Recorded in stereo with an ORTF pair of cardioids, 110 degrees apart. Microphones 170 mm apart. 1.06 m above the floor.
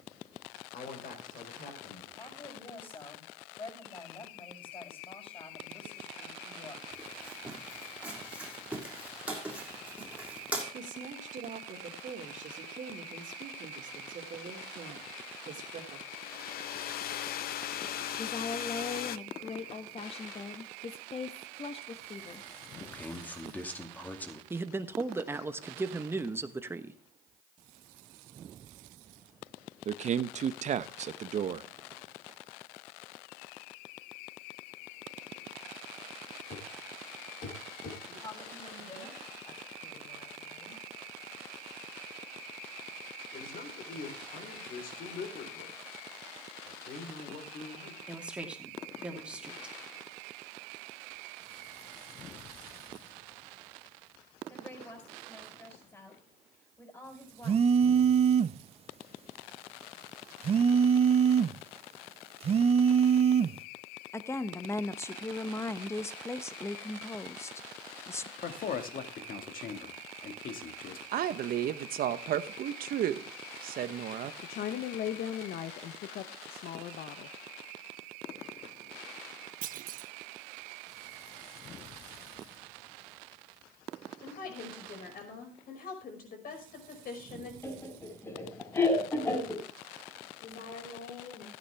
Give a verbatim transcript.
I went back to tell the captain. After a year or so, Greg had got enough money to start a small shop at Worcester Street, New York. He snatched it off with a flourish as he came within speaking distance of the little corner, his cripple. Desire lay in a great old-fashioned bed, his face flushed with fever. He came from distant parts of it. He had been told that Atlas could give him news of the tree. There came two taps at the door. Illustration, Village Street. The gray wasp stretches out with all his white. Again, the man of superior mind is placidly composed. Forrest left the council chamber and hastened to his... I believe it's all perfectly true, said Nora. The Chinaman laid down the knife and took up the smaller bottle. Invite him to dinner, Emma, and help him to the best of the fish and the...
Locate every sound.
0.7 s a man speaking: 55° left, 4 m
2.2 s a woman speaking: 30° left, 7 m
6.9 s footsteps: 10° right, 3.5 m
10.7 s a woman speaking: 50° right, 2.5 m
16.1 s a hair dryer: 60° left, 0.6 m
18.2 s a woman speaking: 35° left, 1.6 m
22.8 s a man speaking: 10° left, 2.5 m
24.5 s a man speaking: 15° right, 1.1 m
29.9 s a man speaking: 45° right, 0.8 m
36.5 s a thud: 55° left, 3 m
38.1 s a woman speaking: 30° left, 7 m
43.3 s a man speaking: 65° left, 4 m
48.1 s a woman speaking: 5° right, 2.5 m
54.5 s a woman speaking: 15° left, 5.5 m
57.4 s a phone buzzing: 35° right, 0.6 m
64.1 s a woman speaking: 15° left, 0.9 m
68.4 s a man speaking: 55° left, 1.8 m
71.1 s a woman speaking: 60° right, 1.0 m
74.4 s a woman speaking: 70° left, 0.8 m
79.6 s a clunk: 55° right, 0.9 m
84.2 s a woman speaking: 60° left, 5.5 m
87.6 s laughter: 15° left, 5.5 m
90.4 s a woman speaking: 60° left, 3 m